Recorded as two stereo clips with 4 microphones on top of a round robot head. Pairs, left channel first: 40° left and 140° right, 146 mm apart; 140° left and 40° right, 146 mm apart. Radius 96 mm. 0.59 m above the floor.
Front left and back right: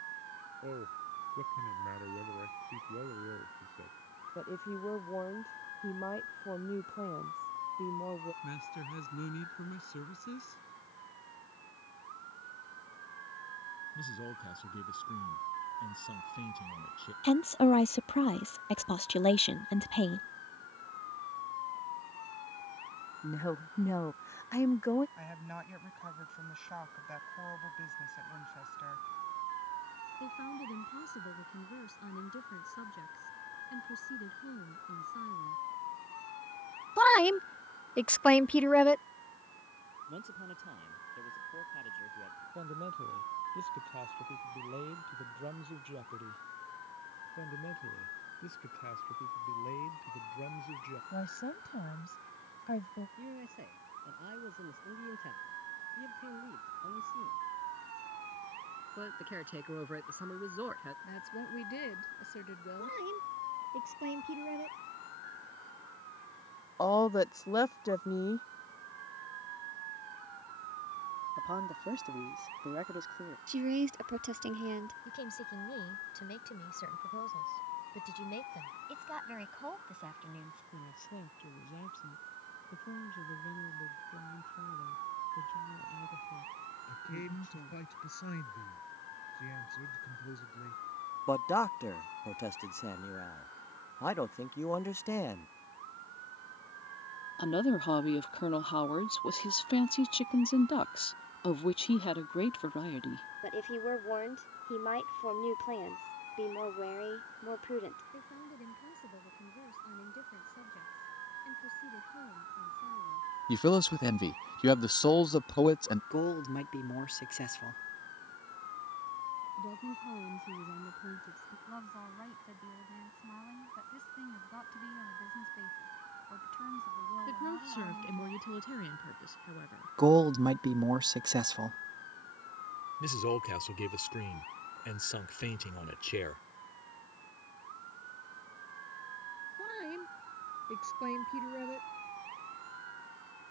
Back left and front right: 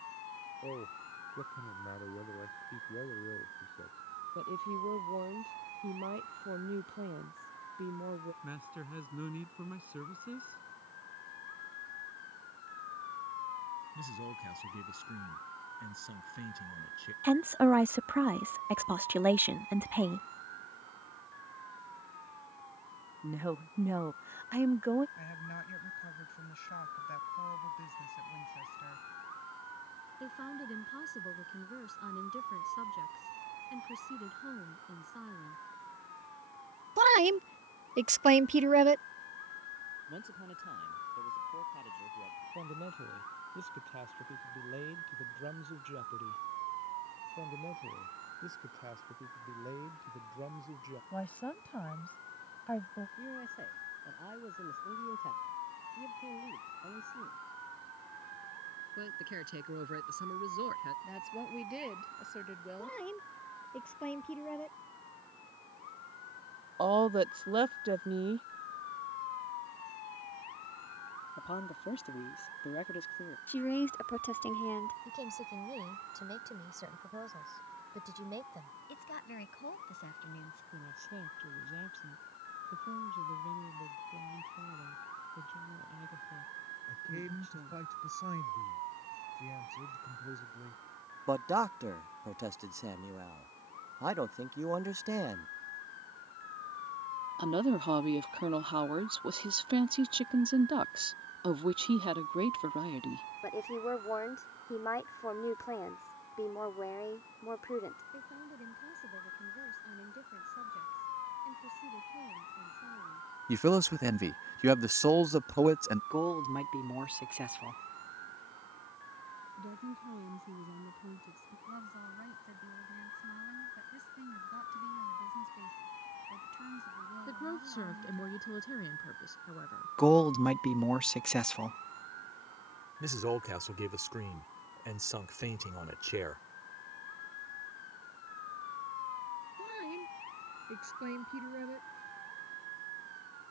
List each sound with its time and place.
0.6 s a man speaking: 160° right; by 4.0 s 165° right
4.3 s a woman speaking: 35° right
8.4 s a man speaking: 40° left
13.9 s a man speaking: 20° right
17.2 s a woman speaking: 30° left
23.2 s a woman speaking: 5° left
25.2 s a woman speaking: 135° left
30.2 s a woman speaking: 50° left
37.0 s a woman speaking: 40° right
40.1 s a man speaking: 90° right
42.5 s a man speaking: 85° right
47.4 s a man speaking: 30° left
51.1 s a woman speaking: 60° left
53.2 s a man speaking: 115° right
59.0 s a man speaking: 60° right
61.0 s a woman speaking: 50° left
62.8 s a woman speaking: 135° right
66.8 s a woman speaking: 10° right
71.4 s a man speaking: 170° left
73.5 s a woman speaking: 145° right
75.0 s a woman speaking: 30° left
78.9 s a woman speaking: 135° left
80.7 s a woman speaking: 5° left
86.9 s a man speaking: 30° left
91.3 s a man speaking: 5° right
97.4 s a woman speaking: straight ahead
103.4 s a woman speaking: 75° left
108.1 s a woman speaking: 5° left
113.5 s a man speaking: 15° left
116.1 s a man speaking: 40° left
119.6 s a woman speaking: 25° right
121.7 s a woman speaking: 45° right
127.3 s a woman speaking: 75° left
130.0 s a man speaking: 140° right
133.0 s a man speaking: 30° left
139.6 s a woman speaking: 50° right